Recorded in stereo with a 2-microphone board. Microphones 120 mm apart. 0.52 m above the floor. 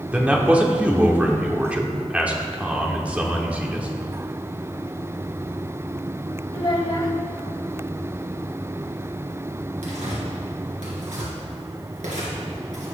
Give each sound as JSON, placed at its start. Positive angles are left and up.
{"t": 0.1, "sound": "a man speaking", "side_deg": -10, "distance_m": 1.1}
{"t": 6.5, "sound": "a child speaking", "side_deg": 40, "distance_m": 1.3}
{"t": 9.8, "sound": "tearing paper", "side_deg": -85, "distance_m": 3.0}